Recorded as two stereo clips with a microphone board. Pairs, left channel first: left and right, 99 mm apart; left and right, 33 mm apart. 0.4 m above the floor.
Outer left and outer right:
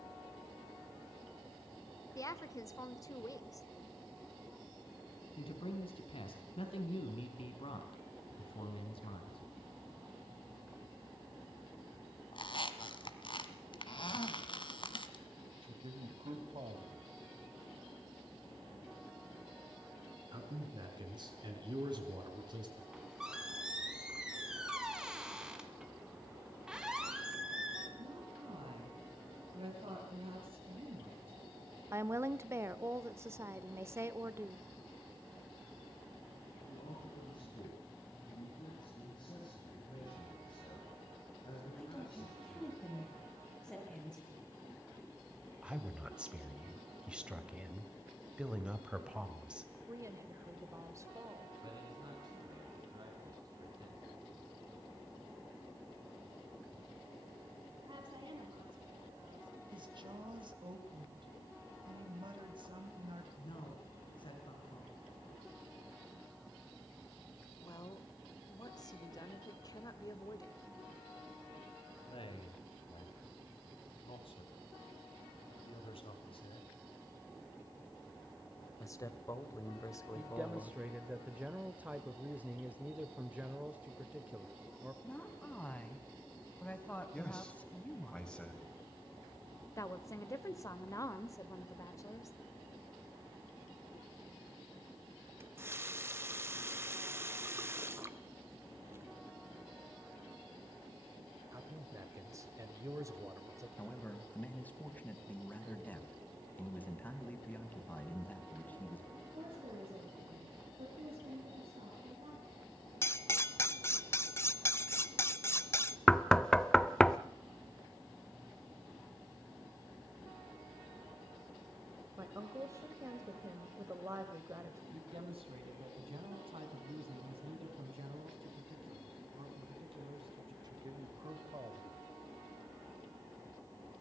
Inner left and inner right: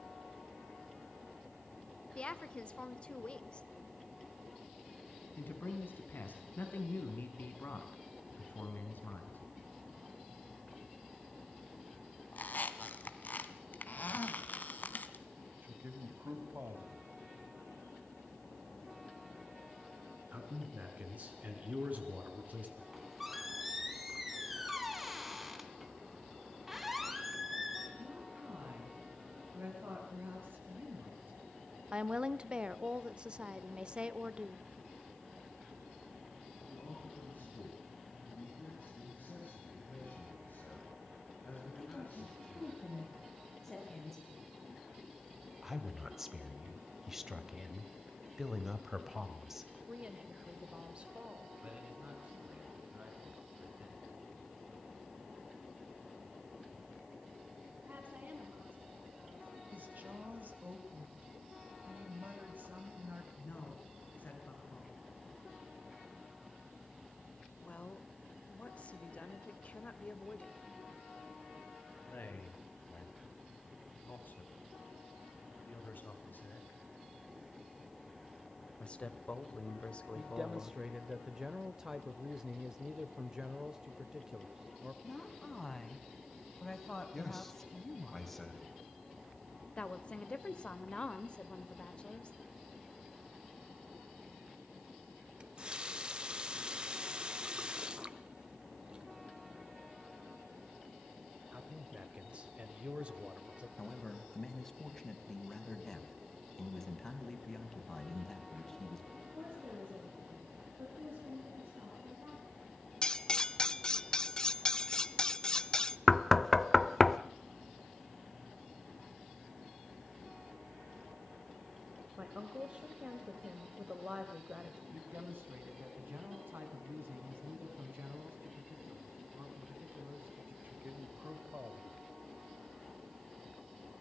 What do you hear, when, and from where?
2.1 s a woman speaking: 35° left (ahead or behind), 1.1 m
5.4 s a man speaking: 65° left (ahead or behind), 4.5 m
12.3 s a squeak: 55° left (ahead or behind), 1.6 m
15.6 s a man speaking: 65° right (ahead or behind), 2.5 m
20.3 s a man speaking: 50° right (ahead or behind), 5 m
22.9 s a squeak: 5° right (ahead or behind), 2.5 m
28.0 s a woman speaking: 65° right (ahead or behind), 6.5 m
31.9 s a woman speaking: 25° right (ahead or behind), 0.9 m
36.7 s a man speaking: 50° left (ahead or behind), 7.5 m
41.8 s a woman speaking: 10° left (ahead or behind), 7.5 m
45.6 s a woman speaking: 10° right (ahead or behind), 2 m
49.9 s a woman speaking: 30° right (ahead or behind), 1.5 m
51.6 s a man speaking: 45° right (ahead or behind), 5 m
57.8 s a woman speaking: 55° right (ahead or behind), 8 m
59.7 s a woman speaking: 55° right (ahead or behind), 3 m
63.4 s a man speaking: 55° left (ahead or behind), 6 m
67.6 s a woman speaking: 40° left (ahead or behind), 1.8 m
72.1 s a man speaking: 65° left (ahead or behind), 3.5 m
78.8 s a man speaking: 35° left (ahead or behind), 1.6 m
80.2 s a man speaking: 15° right (ahead or behind), 1.1 m
85.0 s a woman speaking: 15° left (ahead or behind), 2.5 m
87.1 s a man speaking: 10° left (ahead or behind), 2.5 m
89.8 s a woman speaking: 35° left (ahead or behind), 1.5 m
95.4 s a running tap: 25° right (ahead or behind), 1.0 m
101.5 s a man speaking: 30° right (ahead or behind), 1.8 m
103.8 s a man speaking: 15° left (ahead or behind), 3 m
109.1 s a woman speaking: 75° right (ahead or behind), 6.5 m
113.0 s cutlery clinking: 25° left (ahead or behind), 0.7 m
116.1 s knocking: 10° left (ahead or behind), 0.7 m
122.2 s a woman speaking: 30° right (ahead or behind), 1.6 m
124.9 s a man speaking: 70° right (ahead or behind), 4 m
130.6 s a man speaking: 45° right (ahead or behind), 2 m